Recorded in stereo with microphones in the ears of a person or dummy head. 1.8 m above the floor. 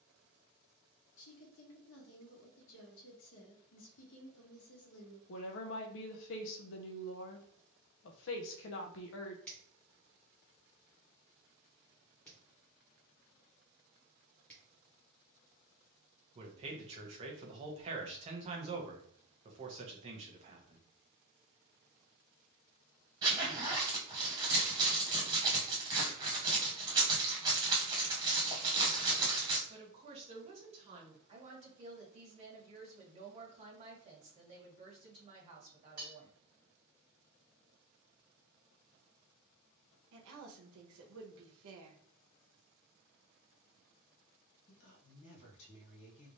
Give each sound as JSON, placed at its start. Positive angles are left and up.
{"t": 1.2, "sound": "a woman speaking", "side_deg": 70, "distance_m": 1.5}
{"t": 5.3, "sound": "a woman speaking", "side_deg": 70, "distance_m": 0.6}
{"t": 9.5, "sound": "a finger snap", "side_deg": 5, "distance_m": 1.2}
{"t": 16.4, "sound": "a man speaking", "side_deg": -30, "distance_m": 0.9}
{"t": 23.2, "sound": "a zipper", "side_deg": -25, "distance_m": 1.2}
{"t": 29.7, "sound": "a woman speaking", "side_deg": -30, "distance_m": 1.0}
{"t": 31.3, "sound": "a woman speaking", "side_deg": -30, "distance_m": 1.5}
{"t": 36.0, "sound": "cutlery clinking", "side_deg": -20, "distance_m": 1.7}
{"t": 40.1, "sound": "a woman speaking", "side_deg": -75, "distance_m": 1.0}
{"t": 44.7, "sound": "a woman speaking", "side_deg": 65, "distance_m": 1.9}